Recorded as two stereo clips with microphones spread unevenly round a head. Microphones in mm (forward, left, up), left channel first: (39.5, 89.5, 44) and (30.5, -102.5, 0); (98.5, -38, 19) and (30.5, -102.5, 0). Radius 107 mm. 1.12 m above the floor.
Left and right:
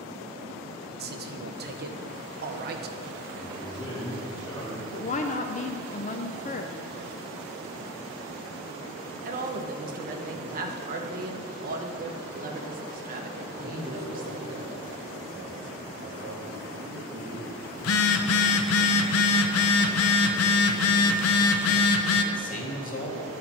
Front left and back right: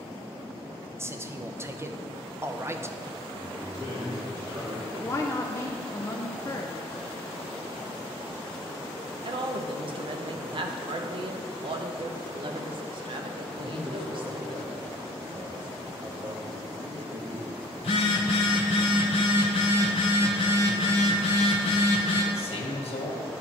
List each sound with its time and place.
0.9 s a man speaking: 85° right, 0.9 m
3.3 s a man speaking: 165° left, 1.3 m
4.9 s a woman speaking: 90° left, 0.5 m
9.2 s a woman speaking: 130° right, 0.9 m
13.6 s a man speaking: 145° right, 1.7 m
17.8 s a phone buzzing: 85° left, 0.6 m
22.3 s a man speaking: 40° left, 1.6 m